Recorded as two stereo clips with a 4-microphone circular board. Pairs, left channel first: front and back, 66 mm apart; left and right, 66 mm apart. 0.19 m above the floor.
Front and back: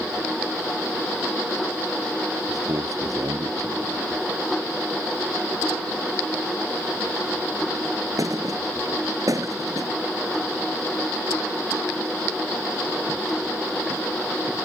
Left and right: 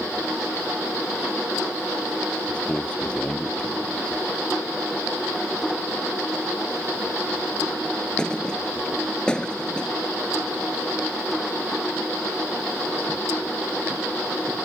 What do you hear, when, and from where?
2.5 s a man speaking: 160° left
8.2 s a thud: 165° left